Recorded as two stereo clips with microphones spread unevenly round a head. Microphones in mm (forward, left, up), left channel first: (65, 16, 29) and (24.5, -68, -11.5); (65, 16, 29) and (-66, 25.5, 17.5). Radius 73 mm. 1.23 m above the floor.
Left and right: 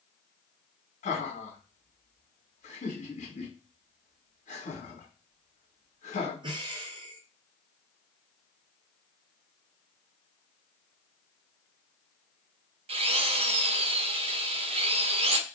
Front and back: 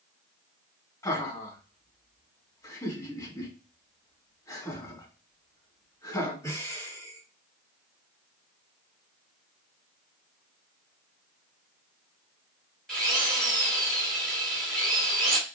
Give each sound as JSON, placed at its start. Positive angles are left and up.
{"t": 1.0, "sound": "laughter", "azimuth_deg": 65, "distance_m": 3.0}
{"t": 6.4, "sound": "breathing", "azimuth_deg": -75, "distance_m": 2.0}
{"t": 12.9, "sound": "a drill", "azimuth_deg": -90, "distance_m": 2.5}